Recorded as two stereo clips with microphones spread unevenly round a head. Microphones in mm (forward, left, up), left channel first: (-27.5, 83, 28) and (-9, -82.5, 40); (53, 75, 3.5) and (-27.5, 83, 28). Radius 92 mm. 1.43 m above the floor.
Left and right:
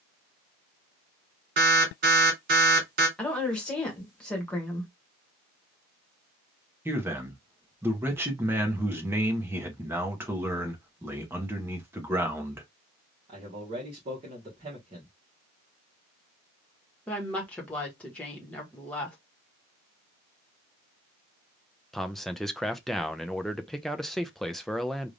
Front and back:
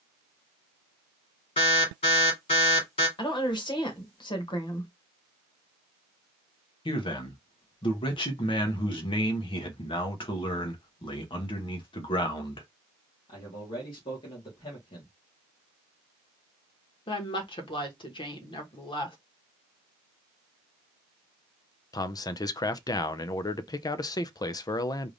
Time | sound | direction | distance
1.6 | an alarm | 40° right | 2.5 m
3.2 | a woman speaking | 10° left | 1.8 m
6.8 | a man speaking | 5° right | 1.1 m
13.3 | a man speaking | 25° right | 1.7 m
17.1 | a woman speaking | 15° left | 1.5 m
21.9 | a man speaking | 10° left | 0.5 m